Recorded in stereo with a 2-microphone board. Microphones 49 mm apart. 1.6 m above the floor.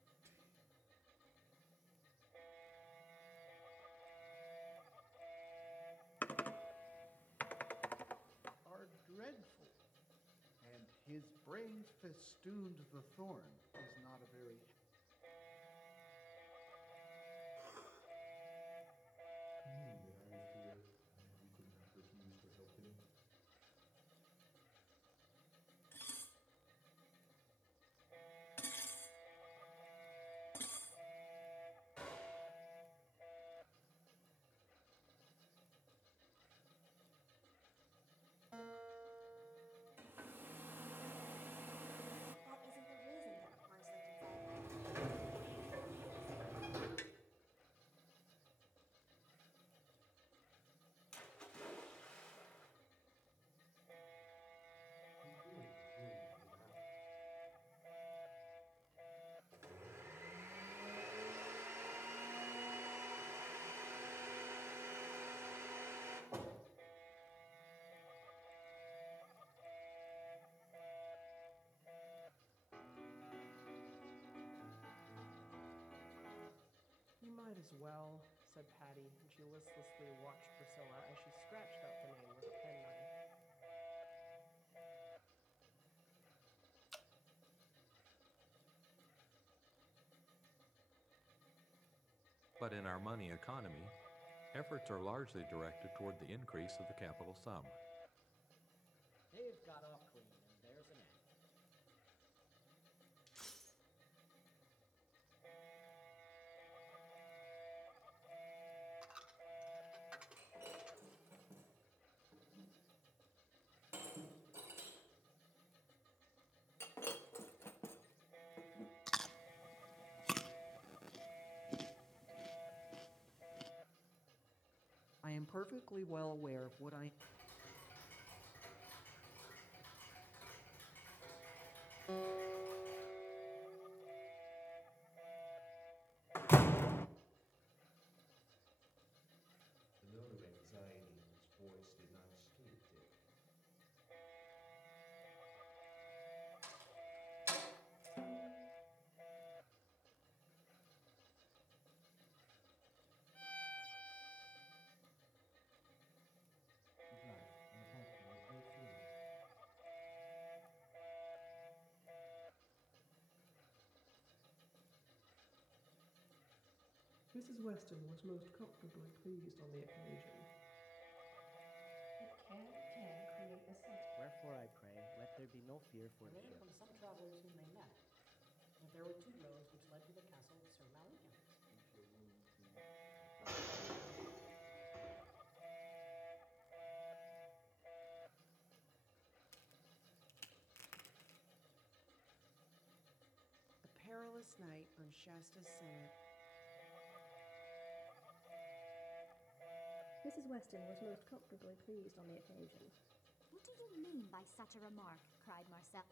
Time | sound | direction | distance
0.2 | whispering | 75° right (ahead or behind) | 1.8 m
6.2 | typing on a keyboard | 35° left (ahead or behind) | 0.7 m
8.7 | a man speaking | 20° left (ahead or behind) | 1.3 m
13.7 | a piano | 35° left (ahead or behind) | 9 m
17.6 | a cough | 65° right (ahead or behind) | 3.5 m
19.6 | a man speaking | 75° right (ahead or behind) | 5.5 m
25.9 | dishes clattering | 55° left (ahead or behind) | 1.1 m
32.0 | a gunshot | 20° left (ahead or behind) | 5.5 m
38.5 | a guitar | 25° right (ahead or behind) | 3.5 m
40.0 | a hair dryer | 50° right (ahead or behind) | 1.3 m
42.5 | a woman speaking | 70° right (ahead or behind) | 4.5 m
44.2 | a sliding door | 70° right (ahead or behind) | 5 m
47.0 | tapping | 65° left (ahead or behind) | 1.2 m
51.1 | a splash | 15° left (ahead or behind) | 8.5 m
55.2 | a man speaking | 70° left (ahead or behind) | 5 m
59.5 | a blender | 80° right | 5 m
66.3 | a door slam | 80° right | 7.5 m
72.7 | a piano | 10° left (ahead or behind) | 2 m
77.2 | a woman speaking | 20° right (ahead or behind) | 1.3 m
82.4 | a cowbell | 75° right (ahead or behind) | 6.5 m
86.9 | dripping | centre (ahead or behind) | 0.5 m
92.6 | a man speaking | 5° right (ahead or behind) | 0.6 m
99.3 | a man speaking | 55° left (ahead or behind) | 1.7 m
103.3 | a dropped coin | 5° left (ahead or behind) | 1.1 m
109.0 | a dropped coin | 25° right (ahead or behind) | 1.6 m
110.4 | breaking glass | 70° right (ahead or behind) | 9 m
116.8 | breaking glass | 65° left (ahead or behind) | 1.5 m
119.1 | chewing | 10° left (ahead or behind) | 0.6 m
125.2 | a woman speaking | 35° left (ahead or behind) | 0.8 m
127.2 | ticking | 40° left (ahead or behind) | 7 m
132.1 | a guitar | 25° left (ahead or behind) | 0.8 m
136.3 | a door slam | 55° left (ahead or behind) | 0.7 m
140.0 | a man speaking | 10° left (ahead or behind) | 7.5 m
146.6 | a door slam | 65° right (ahead or behind) | 9.5 m
148.2 | a snare drum | 40° left (ahead or behind) | 0.5 m
153.3 | a violin | 30° left (ahead or behind) | 0.5 m
157.1 | a man speaking | 60° left (ahead or behind) | 9 m
167.3 | a woman speaking | centre (ahead or behind) | 2.0 m
172.2 | a woman speaking | 70° right (ahead or behind) | 9.5 m
174.2 | a man speaking | 35° left (ahead or behind) | 0.6 m
176.2 | a man speaking | 30° right (ahead or behind) | 3.5 m
181.7 | a man speaking | 40° left (ahead or behind) | 3 m
183.4 | breaking glass | 75° right (ahead or behind) | 8.5 m
189.5 | a crack | 90° left | 1.4 m
193.8 | a woman speaking | 15° right (ahead or behind) | 0.9 m
200.2 | a woman speaking | 75° left (ahead or behind) | 0.7 m
203.5 | a woman speaking | 80° left | 0.6 m